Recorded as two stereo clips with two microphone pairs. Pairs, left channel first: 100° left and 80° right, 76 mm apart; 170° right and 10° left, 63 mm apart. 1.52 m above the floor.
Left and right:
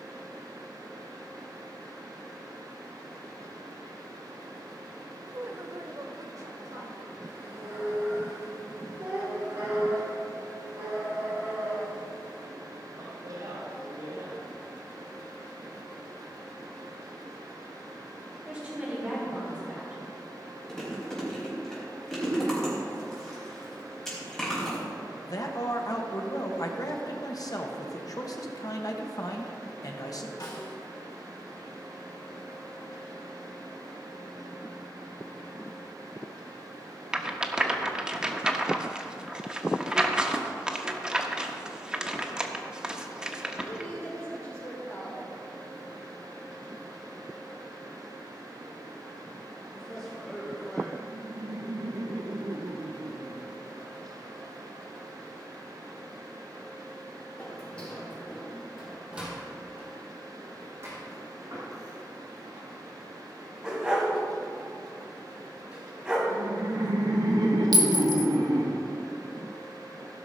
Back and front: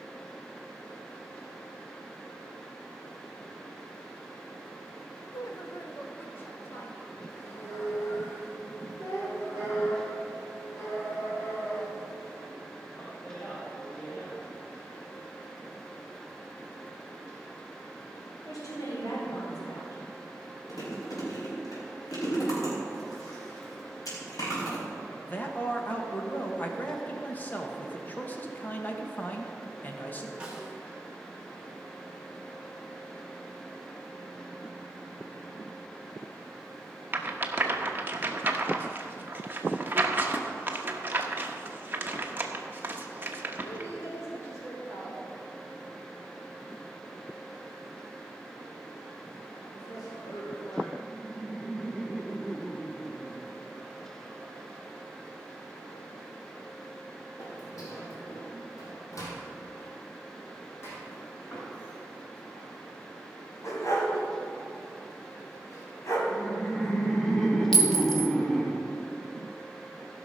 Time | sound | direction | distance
5.3 | a woman speaking | 150° right | 0.6 m
7.3 | a squeak | 135° right | 4 m
12.9 | a man speaking | 115° right | 3.5 m
18.4 | a woman speaking | 160° right | 4.5 m
20.7 | chewing | straight behind | 4 m
25.3 | a man speaking | 130° left | 1.3 m
30.4 | a snare drum | 80° left | 2.5 m
37.1 | a rattle | 10° right | 0.9 m
43.6 | a woman speaking | 145° left | 3.5 m
49.6 | a man speaking | straight behind | 3 m
51.0 | laughter | 80° right | 0.7 m
57.4 | footsteps | 165° left | 3.5 m
63.6 | a dog barking | 160° right | 2.5 m
66.3 | laughter | 85° right | 1.3 m
67.7 | a clink | 85° right | 1.2 m